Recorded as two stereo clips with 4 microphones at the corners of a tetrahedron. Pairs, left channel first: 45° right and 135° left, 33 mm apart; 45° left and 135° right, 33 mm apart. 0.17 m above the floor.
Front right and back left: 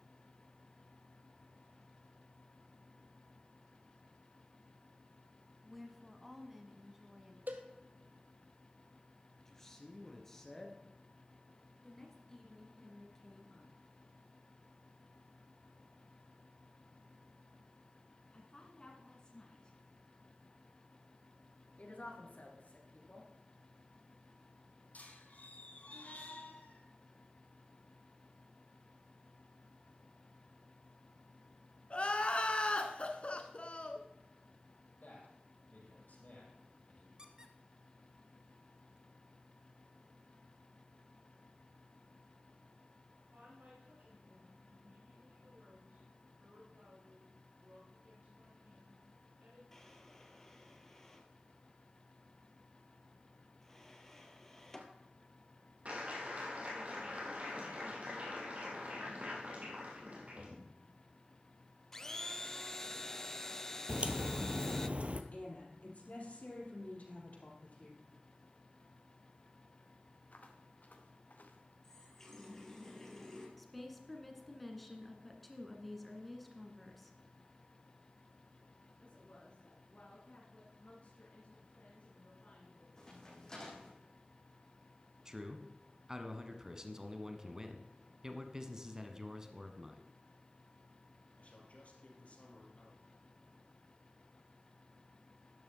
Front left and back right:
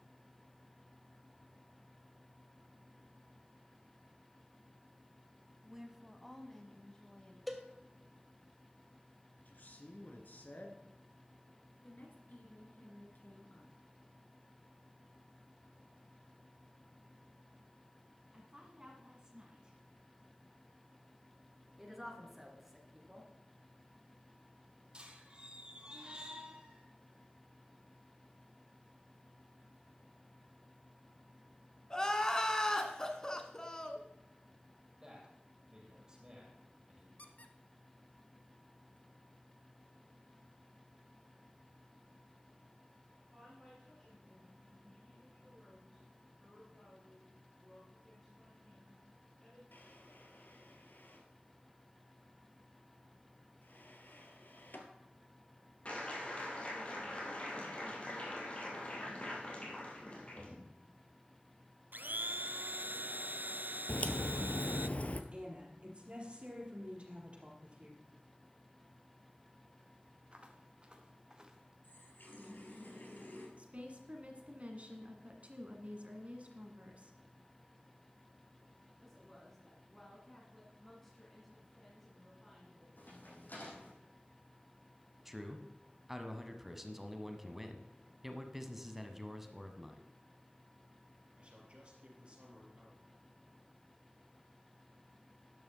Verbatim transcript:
Wherefore all men enjoy it. Did you see what it said? The next evening Henry came up. I found out last night. It is often so with sick people. It's necessary for me to have a talk with you. Space permits the mention of but two of these earliest converts. As it was that while a Catholic monster entered the friends of the refined. True. Out of a hundred persons, only one can win. Yet what business is that of yours or of mine? I shall just give the summary of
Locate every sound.
5.6 s a woman speaking: 135° right, 1.3 m; by 7.4 s 75° left, 1.5 m
7.5 s a cowbell: 135° left, 1.3 m
9.4 s a man speaking: 30° left, 2.5 m
11.8 s a woman speaking: 30° left, 2.5 m
18.3 s a woman speaking: 85° right, 1.9 m
21.8 s a woman speaking: 50° right, 3 m
24.9 s a squeak: 75° right, 1.6 m
31.9 s crying: 20° right, 1.3 m
35.0 s a man speaking: 65° right, 6.5 m
37.2 s a squeak: 75° left, 1.1 m
43.2 s a woman speaking: 130° left, 4.5 m
49.7 s a drawer: 30° left, 1.6 m
55.9 s a clap: 95° left, 4 m
61.9 s a blender: 120° right, 0.5 m
63.9 s a crack: 90° left, 0.9 m
65.3 s a woman speaking: 80° right, 4.5 m
70.3 s footsteps: 80° right, 2.5 m; by 71.7 s 55° right, 1.6 m
71.8 s a running tap: 30° left, 2.5 m
73.6 s a woman speaking: 130° right, 2.0 m
79.0 s a woman speaking: 40° right, 2 m
83.0 s a crack: 25° left, 6 m
85.2 s a man speaking: 165° left, 1.2 m
91.4 s a man speaking: 80° right, 4 m